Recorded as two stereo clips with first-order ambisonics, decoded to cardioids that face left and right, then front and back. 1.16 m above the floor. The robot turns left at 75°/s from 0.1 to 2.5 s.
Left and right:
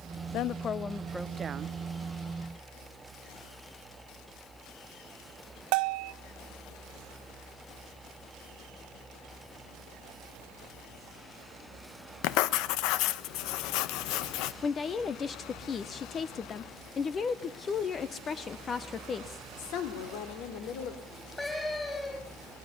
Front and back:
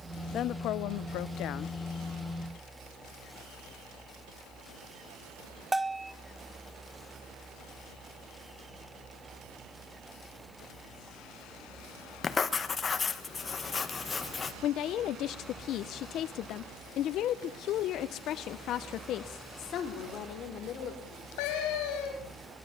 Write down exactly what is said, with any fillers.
Then the poor woman broke down. When Diana dished the peas, she tasted them, and a very peculiar expression crossed her face. Some were running in the middle of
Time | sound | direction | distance
0.3 | a woman speaking | 50° left | 0.6 m
5.7 | a bell | 95° right | 0.6 m
12.2 | writing | 70° left | 1.1 m
14.6 | a woman speaking | 25° left | 0.7 m
19.6 | a woman speaking | 55° left | 4 m
21.1 | a cat meowing | 5° left | 4 m